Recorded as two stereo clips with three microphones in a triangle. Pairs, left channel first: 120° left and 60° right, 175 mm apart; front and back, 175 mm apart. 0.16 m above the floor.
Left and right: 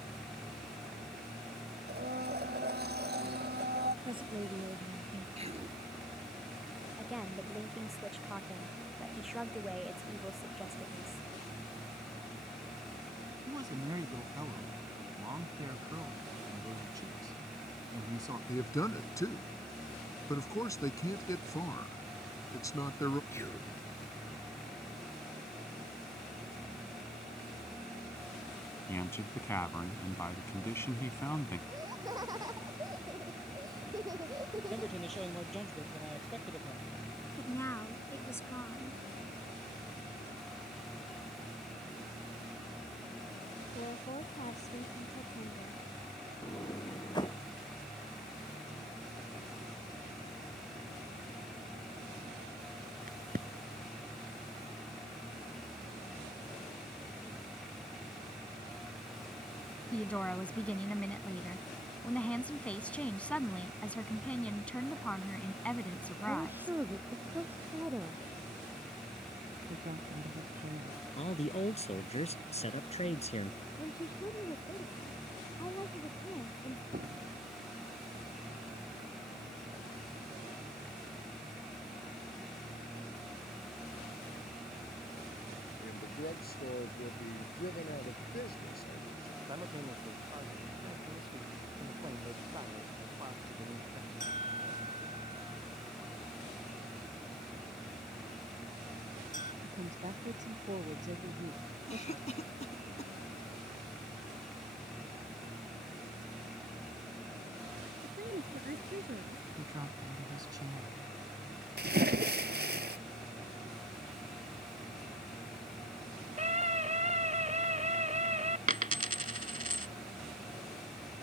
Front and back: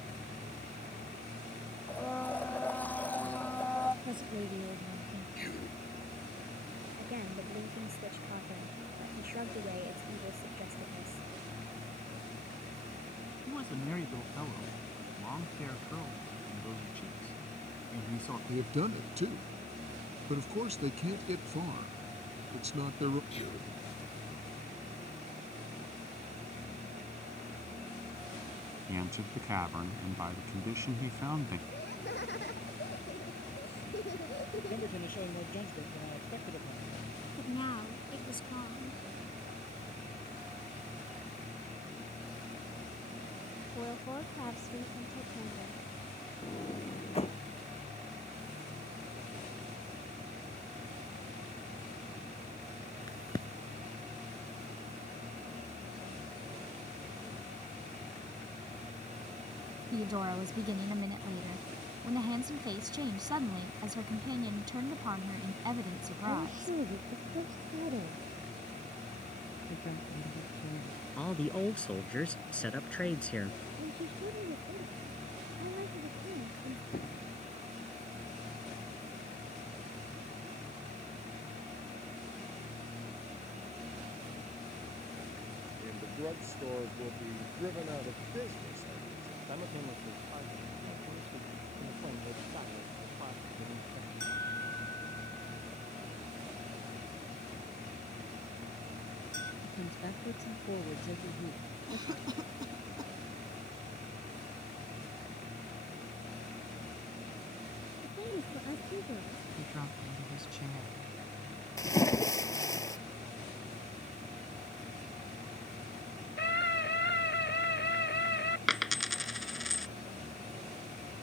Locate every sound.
1.9 s a blender: 80° right
4.0 s a woman speaking: 120° right
5.4 s whispering: 10° right
7.0 s a woman speaking: 150° right
13.5 s a man speaking: 65° right
18.5 s a man speaking: straight behind
23.3 s whispering: 50° left
28.9 s a man speaking: 160° left
31.7 s laughter: 10° left
34.7 s a man speaking: 30° left
37.4 s a woman speaking: 50° left
43.8 s a woman speaking: 70° left
46.4 s a sliding door: 55° left
53.1 s a crack: 65° right
59.9 s a woman speaking: 170° right
66.3 s a woman speaking: 140° right
69.7 s a woman speaking: 20° right
71.2 s a man speaking: 80° left
73.8 s a woman speaking: 170° right
76.9 s a squeak: 30° right
85.8 s a man speaking: 105° left
89.5 s a man speaking: 125° right
94.2 s a bell: 165° left
99.6 s a woman speaking: 15° right
101.9 s a cough: 130° left
108.0 s a woman speaking: 60° right
109.6 s a woman speaking: 100° right
111.8 s a splash: 70° right
116.4 s a scream: 10° right
118.7 s a dropped coin: 90° right